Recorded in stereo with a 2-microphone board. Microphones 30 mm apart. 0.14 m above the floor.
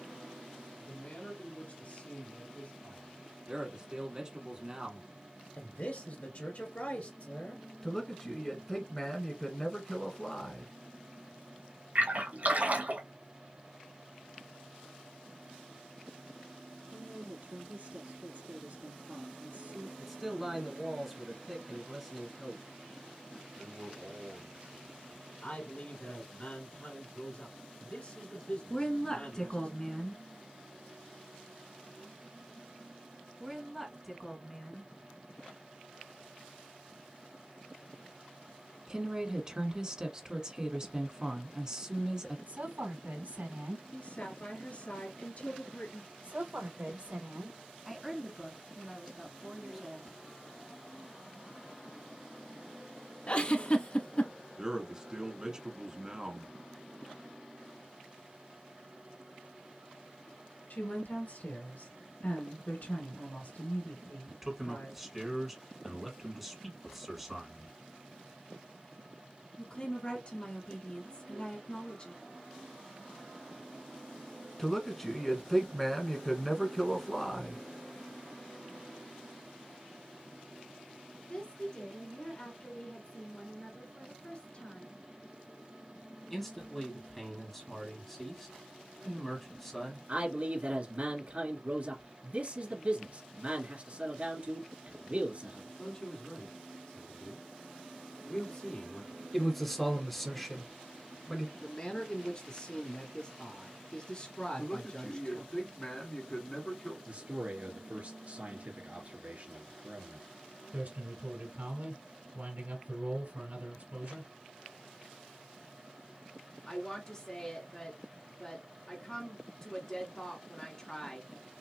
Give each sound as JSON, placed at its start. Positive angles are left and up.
{"t": 0.8, "sound": "a man speaking", "side_deg": 55, "distance_m": 3.0}
{"t": 3.5, "sound": "a man speaking", "side_deg": -25, "distance_m": 1.6}
{"t": 5.6, "sound": "a man speaking", "side_deg": 50, "distance_m": 1.7}
{"t": 7.8, "sound": "a man speaking", "side_deg": 10, "distance_m": 1.3}
{"t": 11.9, "sound": "a splash", "side_deg": -55, "distance_m": 1.6}
{"t": 16.9, "sound": "a woman speaking", "side_deg": -60, "distance_m": 3.0}
{"t": 20.0, "sound": "a man speaking", "side_deg": -5, "distance_m": 1.2}
{"t": 23.6, "sound": "a man speaking", "side_deg": -60, "distance_m": 2.0}
{"t": 25.4, "sound": "a man speaking", "side_deg": 45, "distance_m": 2.0}
{"t": 28.7, "sound": "a woman speaking", "side_deg": 20, "distance_m": 1.6}
{"t": 33.4, "sound": "a woman speaking", "side_deg": -5, "distance_m": 1.5}
{"t": 38.9, "sound": "a woman speaking", "side_deg": -25, "distance_m": 1.2}
{"t": 42.5, "sound": "a woman speaking", "side_deg": -65, "distance_m": 3.0}
{"t": 43.9, "sound": "a woman speaking", "side_deg": 50, "distance_m": 2.5}
{"t": 46.2, "sound": "a woman speaking", "side_deg": -70, "distance_m": 3.0}
{"t": 47.9, "sound": "a woman speaking", "side_deg": -5, "distance_m": 1.7}
{"t": 53.3, "sound": "a giggle", "side_deg": 35, "distance_m": 0.6}
{"t": 54.6, "sound": "a man speaking", "side_deg": -25, "distance_m": 1.1}
{"t": 60.7, "sound": "a woman speaking", "side_deg": 65, "distance_m": 2.5}
{"t": 64.3, "sound": "a man speaking", "side_deg": -5, "distance_m": 1.4}
{"t": 69.6, "sound": "a woman speaking", "side_deg": 35, "distance_m": 2.0}
{"t": 74.6, "sound": "a man speaking", "side_deg": 5, "distance_m": 1.1}
{"t": 81.3, "sound": "a woman speaking", "side_deg": 35, "distance_m": 1.9}
{"t": 86.3, "sound": "a man speaking", "side_deg": 5, "distance_m": 1.7}
{"t": 90.1, "sound": "a man speaking", "side_deg": -45, "distance_m": 2.5}
{"t": 95.8, "sound": "a man speaking", "side_deg": 30, "distance_m": 1.5}
{"t": 99.3, "sound": "a man speaking", "side_deg": 5, "distance_m": 1.0}
{"t": 101.6, "sound": "a man speaking", "side_deg": 30, "distance_m": 1.9}
{"t": 104.6, "sound": "a man speaking", "side_deg": 25, "distance_m": 1.5}
{"t": 107.1, "sound": "a man speaking", "side_deg": -50, "distance_m": 2.5}
{"t": 110.7, "sound": "a man speaking", "side_deg": -60, "distance_m": 3.5}
{"t": 116.7, "sound": "a woman speaking", "side_deg": 25, "distance_m": 1.3}